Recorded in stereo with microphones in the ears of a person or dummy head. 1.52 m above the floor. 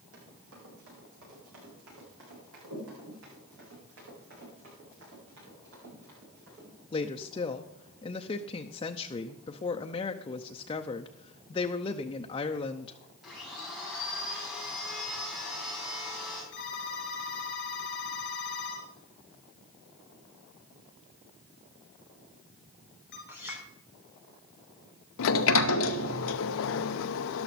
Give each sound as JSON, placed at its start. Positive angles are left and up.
{"t": 0.1, "sound": "running footsteps", "side_deg": -70, "distance_m": 6.5}
{"t": 6.9, "sound": "a woman speaking", "side_deg": 25, "distance_m": 0.6}
{"t": 13.2, "sound": "a blender", "side_deg": 0, "distance_m": 5.0}
{"t": 16.5, "sound": "a phone ringing", "side_deg": 65, "distance_m": 4.5}
{"t": 23.3, "sound": "a clink", "side_deg": -15, "distance_m": 3.5}
{"t": 25.2, "sound": "a sliding door", "side_deg": 70, "distance_m": 0.7}